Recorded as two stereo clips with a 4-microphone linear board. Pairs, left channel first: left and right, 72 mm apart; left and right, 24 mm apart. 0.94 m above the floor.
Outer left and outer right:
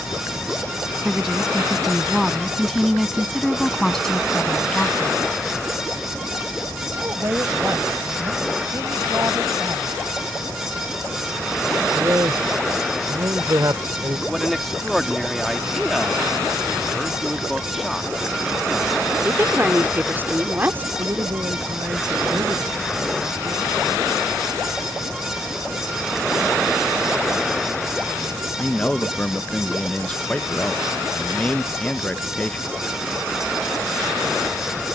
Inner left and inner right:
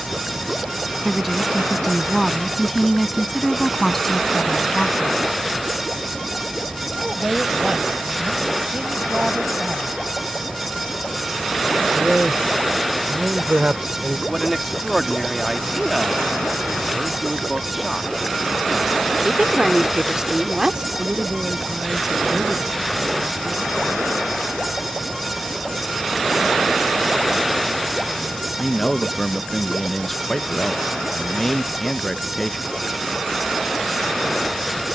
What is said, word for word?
Beverages consisting of water containing a considerable quantity of carbonated acid. There it was, Mister Jim's water fountain. Well, perhaps. What an extraordinary idea. He was both shocked and surprised. You can try newspaper spoon, what? The little boy's eyes were riveted. We know the Bermilton mayonnaise quite well, by name and reputation.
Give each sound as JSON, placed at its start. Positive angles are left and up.
{"t": 1.0, "sound": "a woman speaking", "side_deg": -5}
{"t": 6.9, "sound": "a woman speaking", "side_deg": -40}
{"t": 11.9, "sound": "a man speaking", "side_deg": -50}
{"t": 14.3, "sound": "a man speaking", "side_deg": 0}
{"t": 19.2, "sound": "a woman speaking", "side_deg": -30}
{"t": 21.0, "sound": "a woman speaking", "side_deg": -45}
{"t": 28.6, "sound": "a man speaking", "side_deg": 20}